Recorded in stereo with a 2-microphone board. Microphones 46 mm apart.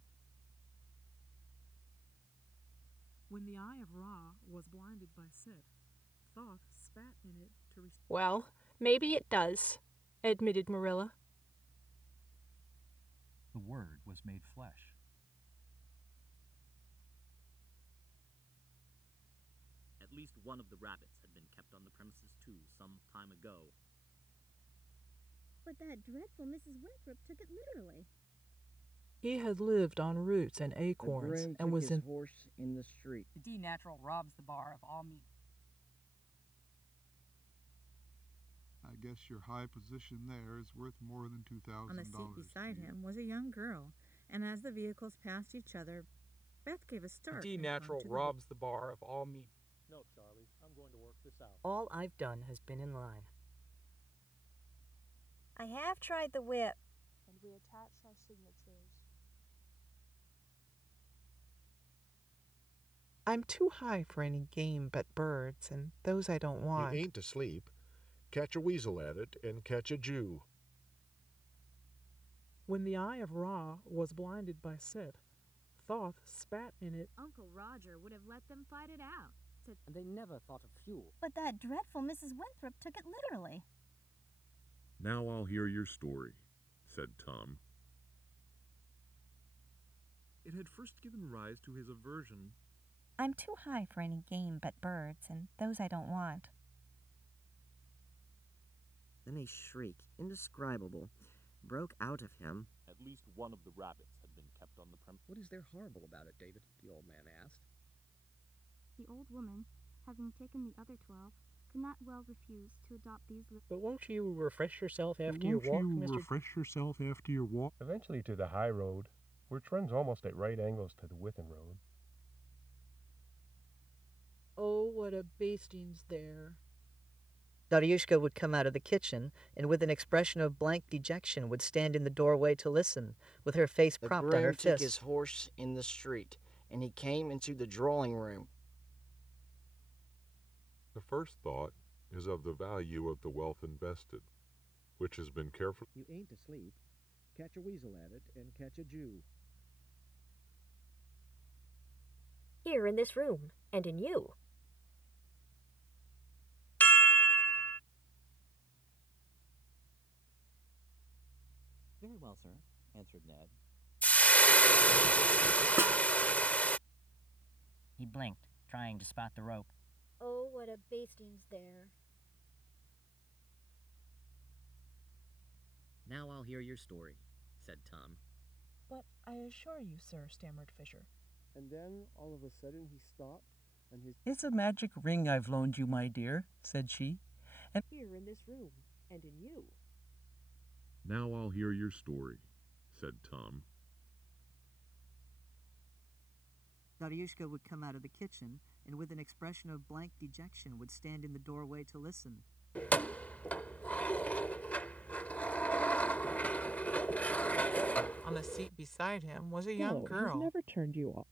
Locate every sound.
3.3 s a woman speaking: 35° left (ahead or behind); by 8.0 s 60° left (ahead or behind)
8.1 s a woman speaking: 35° left (ahead or behind)
13.5 s a man speaking: 50° right (ahead or behind)
20.0 s a man speaking: 60° right (ahead or behind)
25.7 s a woman speaking: 55° right (ahead or behind)
29.2 s a woman speaking: 20° right (ahead or behind)
31.0 s a man speaking: 30° left (ahead or behind)
33.4 s a woman speaking: 60° left (ahead or behind)
38.8 s a man speaking: 15° right (ahead or behind)
41.9 s a woman speaking: 60° right (ahead or behind)
47.3 s a woman speaking: 15° left (ahead or behind)
49.9 s a man speaking: 70° left (ahead or behind)
51.6 s a man speaking: 35° right (ahead or behind)
55.6 s a woman speaking: 50° left (ahead or behind)
57.3 s a woman speaking: 80° left
63.3 s a woman speaking: 20° right (ahead or behind)
66.8 s a man speaking: 20° left (ahead or behind)
72.7 s a woman speaking: 20° left (ahead or behind)
77.2 s a woman speaking: 60° right (ahead or behind)
79.9 s a man speaking: 50° left (ahead or behind)
81.2 s a woman speaking: 55° left (ahead or behind)
85.0 s a man speaking: 50° left (ahead or behind)
90.5 s a man speaking: 50° right (ahead or behind)
93.2 s a woman speaking: 40° right (ahead or behind)
99.3 s a man speaking: 60° left (ahead or behind)
102.9 s a man speaking: 75° right (ahead or behind)
105.3 s a man speaking: 25° left (ahead or behind)
109.0 s a woman speaking: 30° right (ahead or behind)
113.7 s a man speaking: 30° right (ahead or behind)
115.3 s a man speaking: 70° left (ahead or behind)
117.8 s a man speaking: 35° right (ahead or behind)
124.6 s a woman speaking: 20° right (ahead or behind)
127.7 s a man speaking: 20° right (ahead or behind)
134.0 s a man speaking: 20° left (ahead or behind)
140.9 s a man speaking: 20° left (ahead or behind)
145.9 s a man speaking: 15° right (ahead or behind)
152.7 s a woman speaking: 40° left (ahead or behind)
156.8 s a chime: 40° left (ahead or behind)
162.0 s a man speaking: 80° right
164.0 s frying: 35° left (ahead or behind)
165.8 s a snare drum: 55° right (ahead or behind)
168.0 s a man speaking: 35° left (ahead or behind)
170.2 s a woman speaking: 40° left (ahead or behind)
176.1 s a man speaking: centre (ahead or behind)
178.9 s a woman speaking: 20° left (ahead or behind)
181.6 s a man speaking: 80° left
184.3 s a woman speaking: 55° left (ahead or behind)
187.9 s a woman speaking: 80° left
191.0 s a man speaking: 25° right (ahead or behind)
197.0 s a man speaking: 70° right (ahead or behind)
202.8 s keys jangling: 35° left (ahead or behind)
208.2 s a woman speaking: 10° left (ahead or behind)
209.8 s a woman speaking: 45° right (ahead or behind)